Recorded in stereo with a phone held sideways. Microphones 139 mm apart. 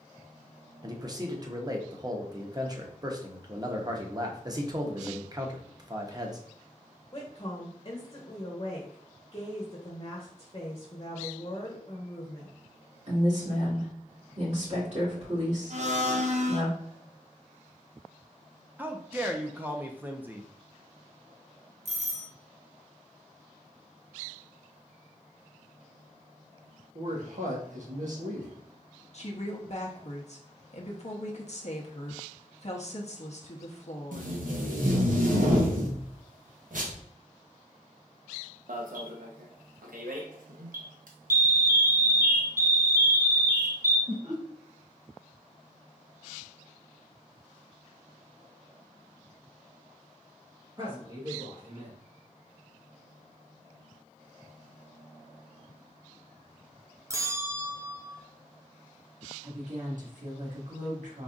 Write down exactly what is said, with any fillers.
And he proceeded to relate the whole of the adventure, bursting into another hearty laugh as he told of his encounter with the five heads. Whitcomb, instantly awake, gazed at the masked face without a word or movement. And this man, the inspector of police, no. How dare you call me flimsy? The word hut is misleading. She reeled backwards, and before we could save her, fell senseless to the floor. Uh, so I'll do it back here. Okay, you ready? Presently, they brought him in. I began to feel like a globetrotter.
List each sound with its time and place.
0.8 s a man speaking: 30° right (ahead or behind), 0.8 m
7.1 s a woman speaking: 35° left (ahead or behind), 1.0 m
13.1 s a woman speaking: 55° right (ahead or behind), 2 m
15.7 s a blender: 55° right (ahead or behind), 0.6 m
18.8 s a man speaking: 15° right (ahead or behind), 0.5 m
21.9 s a doorbell: 55° right (ahead or behind), 0.7 m
26.9 s a man speaking: 60° right (ahead or behind), 1.3 m
29.1 s a woman speaking: 50° left (ahead or behind), 0.7 m
34.1 s tape being pulled: 70° right (ahead or behind), 1.0 m
38.7 s an alarm: 80° right, 0.8 m
44.1 s laughter: 50° right (ahead or behind), 1.8 m
50.8 s a man speaking: 35° right (ahead or behind), 1.3 m
57.1 s a bell: 20° right (ahead or behind), 0.5 m
59.4 s a woman speaking: 65° right (ahead or behind), 1.6 m